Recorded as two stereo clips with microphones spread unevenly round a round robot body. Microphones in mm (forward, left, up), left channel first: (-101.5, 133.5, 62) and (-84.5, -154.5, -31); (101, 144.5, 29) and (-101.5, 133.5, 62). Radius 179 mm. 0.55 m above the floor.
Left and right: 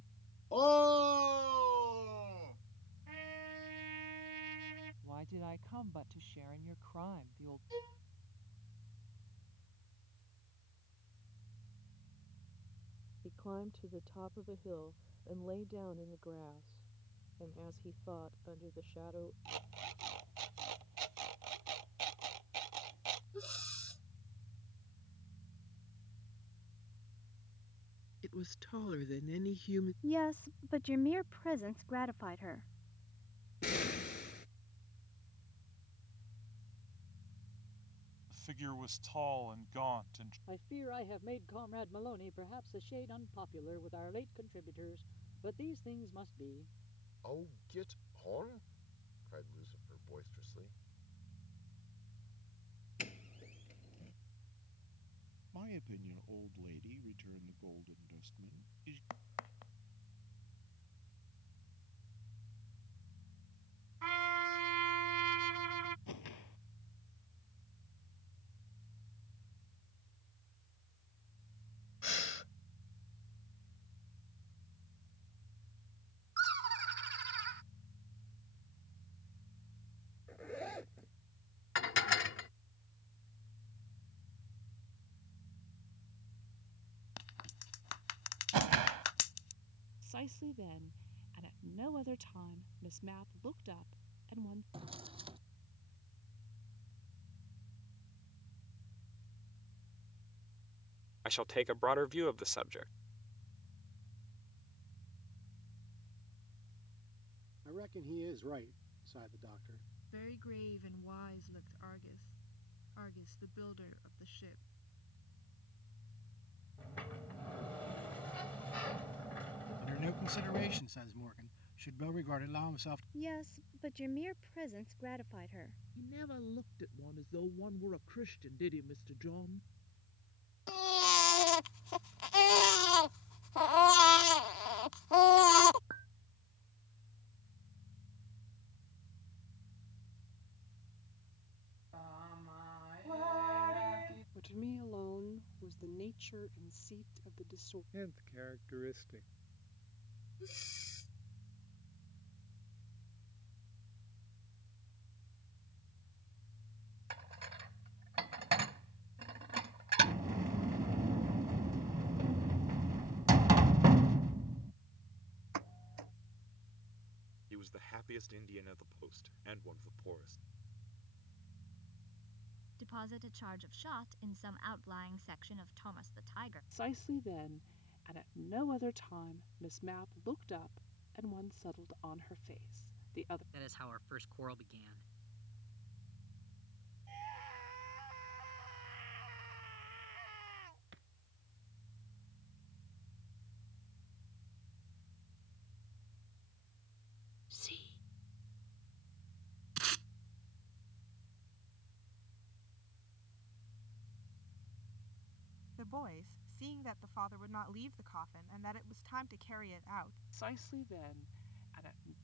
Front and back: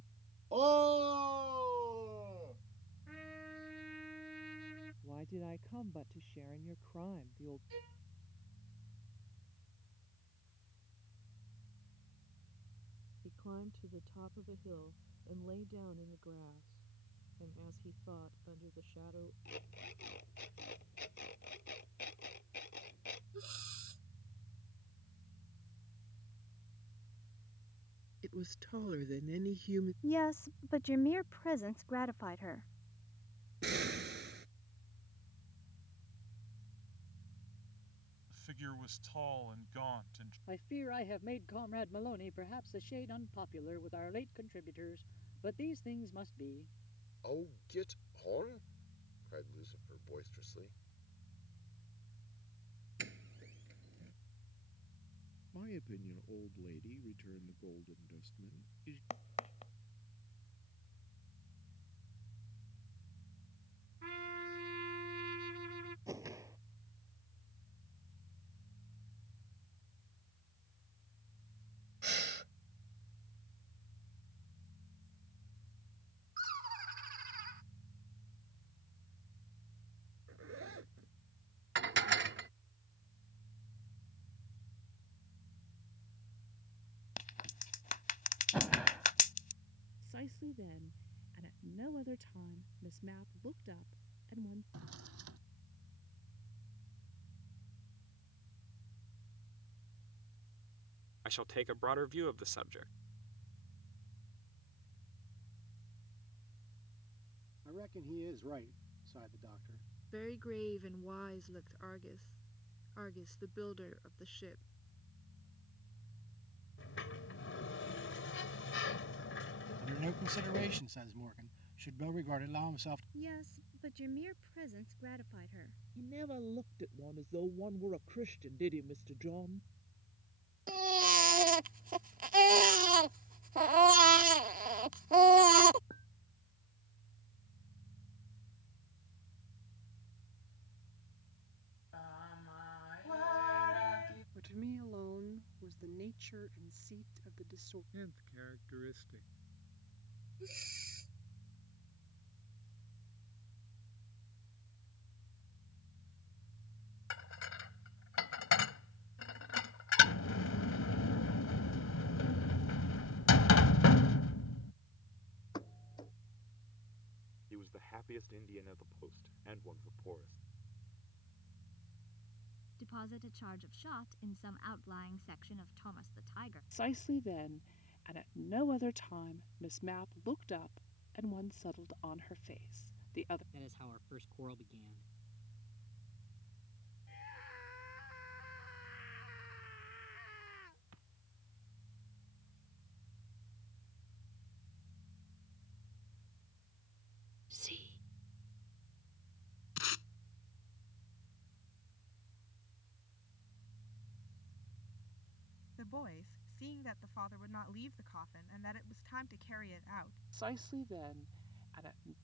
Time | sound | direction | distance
0.5 | a shout | 170° left | ?
3.1 | a trumpet | 85° right | ?
5.0 | a woman speaking | 85° right | ?
7.7 | a violin | 165° right | ?
13.2 | a woman speaking | 175° right | ?
19.4 | an alarm clock | 60° right | ?
23.3 | breathing | straight behind | ?
28.2 | a woman speaking | 140° left | ?
30.0 | a woman speaking | 30° right | ?
33.6 | an explosion | 150° left | ?
38.3 | a man speaking | 160° right | ?
40.5 | a man speaking | 10° left | ?
47.2 | a man speaking | 30° left | ?
53.0 | a doorbell | 160° left | ?
55.5 | a man speaking | 55° right | ?
59.1 | a crack | 65° left | ?
64.0 | a trumpet | 115° right | ?
66.1 | a whoosh | 110° left | ?
72.0 | breathing | 145° left | ?
76.4 | laughter | 120° right | ?
80.3 | a zipper | straight behind | ?
81.8 | dishes clattering | 150° left | ?
87.2 | a crack | 60° left | ?
88.5 | a whoosh | 90° right | ?
90.0 | a woman speaking | 120° right | ?
94.7 | a drawer | 160° right | ?
101.2 | a man speaking | 165° right | ?
107.7 | a man speaking | 105° right | ?
110.1 | a woman speaking | 90° left | ?
116.8 | a sliding door | straight ahead | ?
119.8 | a man speaking | 135° left | ?
123.1 | a woman speaking | straight behind | ?
126.0 | a woman speaking | 130° left | ?
130.7 | a baby crying | 130° left | ?
135.9 | a clink | 105° right | ?
141.9 | singing | 15° right | ?
144.3 | a woman speaking | 175° left | ?
147.9 | a man speaking | 170° right | ?
150.4 | breathing | 140° left | ?
157.1 | dishes clattering | 15° right | ?
160.0 | a sliding door | 10° right | ?
165.5 | a pop | 75° right | ?
167.5 | a man speaking | 90° right | ?
172.8 | a woman speaking | 50° right | ?
176.7 | a woman speaking | 15° left | ?
183.5 | a man speaking | 105° right | ?
187.1 | a scream | 55° right | ?
190.9 | a thud | 135° right | ?
197.5 | whispering | 130° left | ?
199.8 | tape being pulled | 35° right | ?
205.8 | a woman speaking | 45° right | ?
210.3 | a woman speaking | 110° left | ?